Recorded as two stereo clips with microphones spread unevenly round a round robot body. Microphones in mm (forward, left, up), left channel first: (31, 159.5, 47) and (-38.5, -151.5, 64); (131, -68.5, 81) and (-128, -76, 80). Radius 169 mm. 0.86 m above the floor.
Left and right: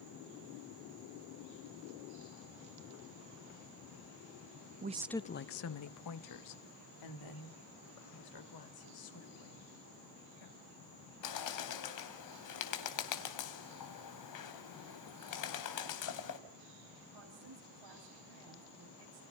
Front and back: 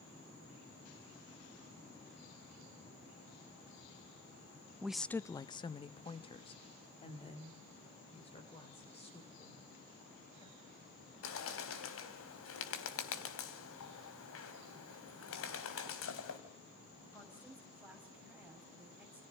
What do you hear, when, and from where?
4.8 s a woman speaking: 100° right, 0.6 m; by 10.8 s 70° left, 6 m
11.2 s a bird: 45° left, 3 m
17.1 s a woman speaking: 95° right, 7 m